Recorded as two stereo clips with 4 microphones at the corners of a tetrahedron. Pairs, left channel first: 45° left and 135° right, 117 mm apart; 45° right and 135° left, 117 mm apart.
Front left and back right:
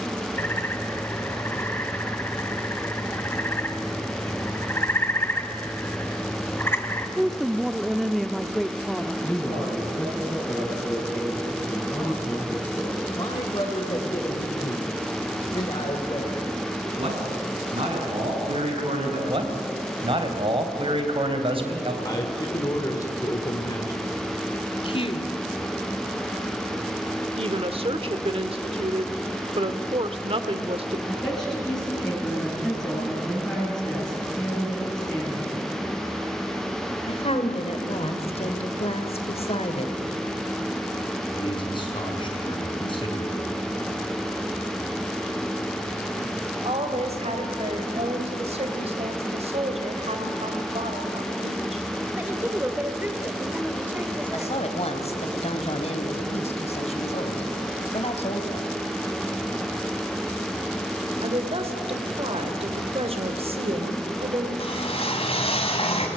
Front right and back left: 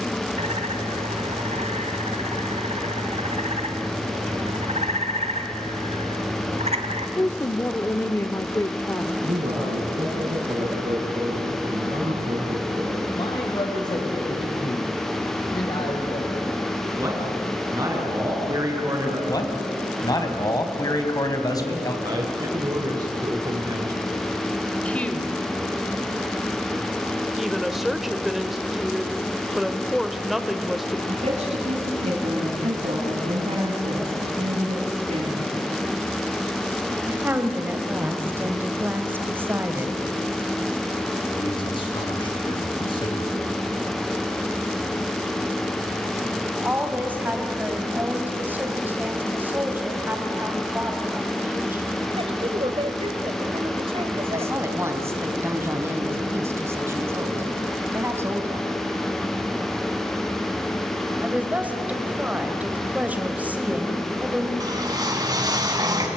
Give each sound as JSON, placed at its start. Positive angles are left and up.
{"t": 0.4, "sound": "a bird", "azimuth_deg": 115, "distance_m": 1.3}
{"t": 7.2, "sound": "a woman speaking", "azimuth_deg": -45, "distance_m": 0.7}
{"t": 9.2, "sound": "a man speaking", "azimuth_deg": 115, "distance_m": 8.0}
{"t": 13.2, "sound": "a man speaking", "azimuth_deg": 0, "distance_m": 2.5}
{"t": 17.0, "sound": "a man speaking", "azimuth_deg": -165, "distance_m": 6.0}
{"t": 19.3, "sound": "a man speaking", "azimuth_deg": -100, "distance_m": 3.0}
{"t": 22.1, "sound": "a man speaking", "azimuth_deg": 95, "distance_m": 2.0}
{"t": 24.9, "sound": "a woman speaking", "azimuth_deg": 30, "distance_m": 1.5}
{"t": 27.4, "sound": "a woman speaking", "azimuth_deg": -135, "distance_m": 1.3}
{"t": 31.1, "sound": "a woman speaking", "azimuth_deg": 130, "distance_m": 6.5}
{"t": 37.1, "sound": "a woman speaking", "azimuth_deg": 65, "distance_m": 2.0}
{"t": 41.4, "sound": "a man speaking", "azimuth_deg": 0, "distance_m": 5.0}
{"t": 46.6, "sound": "a woman speaking", "azimuth_deg": -150, "distance_m": 3.0}
{"t": 52.1, "sound": "a woman speaking", "azimuth_deg": 155, "distance_m": 1.9}
{"t": 54.3, "sound": "a woman speaking", "azimuth_deg": 70, "distance_m": 3.0}
{"t": 61.2, "sound": "a woman speaking", "azimuth_deg": -150, "distance_m": 2.5}
{"t": 64.6, "sound": "a whoosh", "azimuth_deg": 80, "distance_m": 3.0}